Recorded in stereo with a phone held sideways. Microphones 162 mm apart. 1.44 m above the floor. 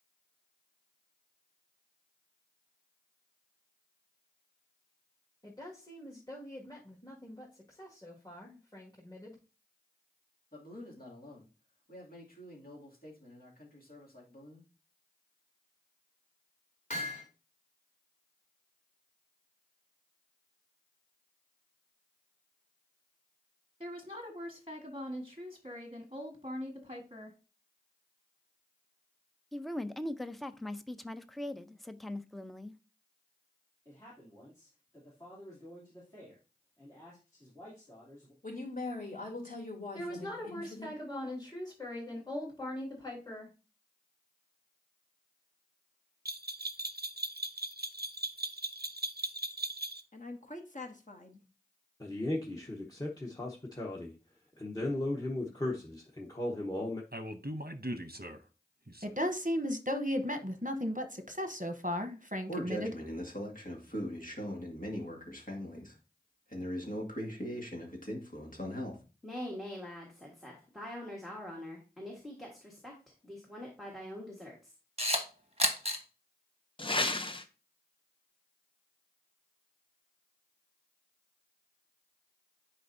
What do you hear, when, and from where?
5.4 s a woman speaking: 25° left (ahead or behind), 1.8 m
10.5 s a man speaking: 65° left (ahead or behind), 2.5 m
16.9 s hammering: 55° left (ahead or behind), 3.5 m
23.8 s a woman speaking: 35° right (ahead or behind), 1.4 m
29.5 s a woman speaking: centre (ahead or behind), 0.5 m
33.9 s a man speaking: 20° left (ahead or behind), 2.5 m
38.4 s a woman speaking: 60° left (ahead or behind), 3 m
40.0 s a woman speaking: 25° left (ahead or behind), 4 m
46.2 s a bell: 75° right (ahead or behind), 0.5 m
50.1 s a woman speaking: 50° left (ahead or behind), 1.1 m
52.0 s a man speaking: 20° left (ahead or behind), 1.0 m
57.1 s a man speaking: 70° right (ahead or behind), 0.6 m
59.0 s a woman speaking: 55° right (ahead or behind), 0.8 m
62.5 s a man speaking: 60° left (ahead or behind), 2.0 m
69.2 s a woman speaking: centre (ahead or behind), 1.5 m
75.0 s a camera shutter: 40° right (ahead or behind), 1.1 m
76.8 s a whoosh: 30° left (ahead or behind), 0.6 m